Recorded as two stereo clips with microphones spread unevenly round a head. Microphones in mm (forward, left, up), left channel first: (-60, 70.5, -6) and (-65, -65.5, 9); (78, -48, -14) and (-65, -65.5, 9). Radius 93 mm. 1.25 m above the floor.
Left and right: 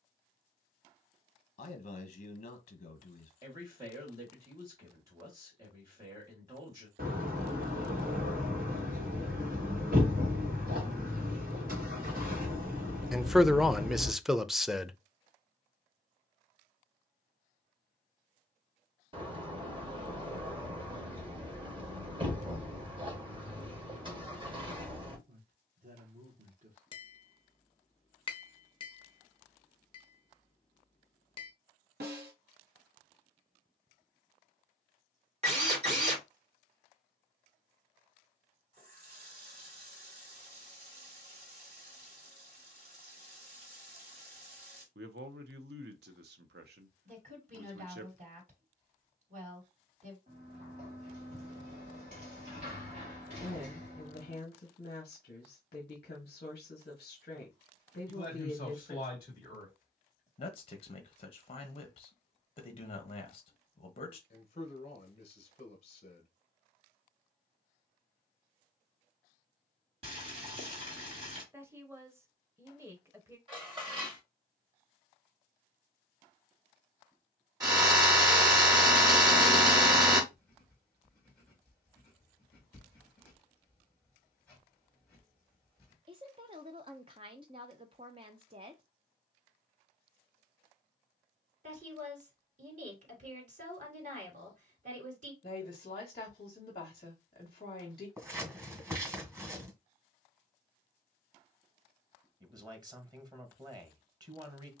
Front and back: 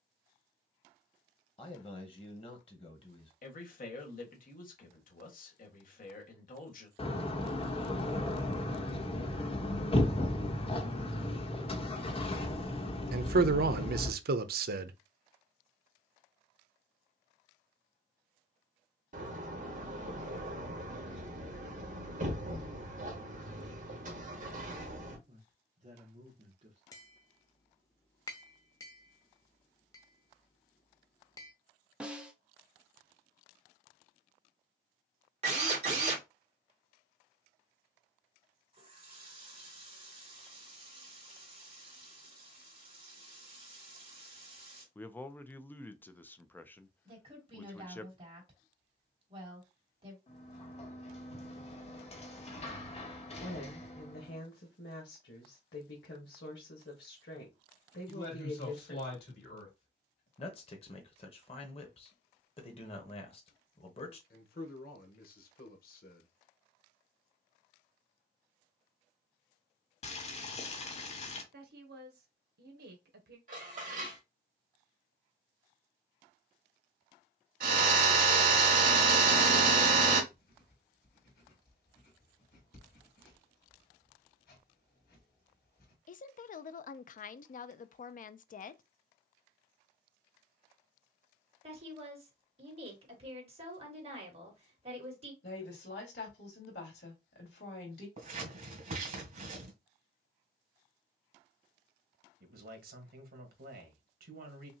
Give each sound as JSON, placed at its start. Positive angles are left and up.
{"t": 1.6, "sound": "a man speaking", "azimuth_deg": 55, "distance_m": 0.9}
{"t": 3.4, "sound": "a man speaking", "azimuth_deg": -20, "distance_m": 1.6}
{"t": 7.0, "sound": "a door slam", "azimuth_deg": -45, "distance_m": 1.1}
{"t": 13.1, "sound": "a man speaking", "azimuth_deg": 180, "distance_m": 0.5}
{"t": 19.1, "sound": "a door slam", "azimuth_deg": -145, "distance_m": 1.5}
{"t": 25.3, "sound": "a man speaking", "azimuth_deg": -125, "distance_m": 1.1}
{"t": 26.9, "sound": "tapping", "azimuth_deg": 70, "distance_m": 0.6}
{"t": 32.0, "sound": "a snare drum", "azimuth_deg": -90, "distance_m": 1.1}
{"t": 35.4, "sound": "a drill", "azimuth_deg": -130, "distance_m": 2.5}
{"t": 38.7, "sound": "a running tap", "azimuth_deg": -120, "distance_m": 2.5}
{"t": 45.0, "sound": "a man speaking", "azimuth_deg": -70, "distance_m": 0.6}
{"t": 47.0, "sound": "a woman speaking", "azimuth_deg": -125, "distance_m": 2.5}
{"t": 50.3, "sound": "a sliding door", "azimuth_deg": -40, "distance_m": 1.4}
{"t": 53.4, "sound": "a woman speaking", "azimuth_deg": 40, "distance_m": 1.2}
{"t": 58.1, "sound": "a man speaking", "azimuth_deg": 20, "distance_m": 2.5}
{"t": 60.4, "sound": "a man speaking", "azimuth_deg": 45, "distance_m": 0.9}
{"t": 64.3, "sound": "a man speaking", "azimuth_deg": 35, "distance_m": 1.1}
{"t": 70.0, "sound": "boiling", "azimuth_deg": -35, "distance_m": 1.3}
{"t": 71.5, "sound": "a woman speaking", "azimuth_deg": -165, "distance_m": 0.8}
{"t": 73.5, "sound": "dishes clattering", "azimuth_deg": -145, "distance_m": 2.0}
{"t": 77.6, "sound": "a drill", "azimuth_deg": -150, "distance_m": 2.0}
{"t": 80.3, "sound": "writing", "azimuth_deg": 5, "distance_m": 2.5}
{"t": 86.1, "sound": "a woman speaking", "azimuth_deg": -30, "distance_m": 0.5}
{"t": 91.6, "sound": "a woman speaking", "azimuth_deg": -125, "distance_m": 2.5}
{"t": 95.4, "sound": "a woman speaking", "azimuth_deg": 20, "distance_m": 2.5}
{"t": 98.2, "sound": "scissors", "azimuth_deg": -155, "distance_m": 1.9}
{"t": 102.4, "sound": "a man speaking", "azimuth_deg": -155, "distance_m": 1.5}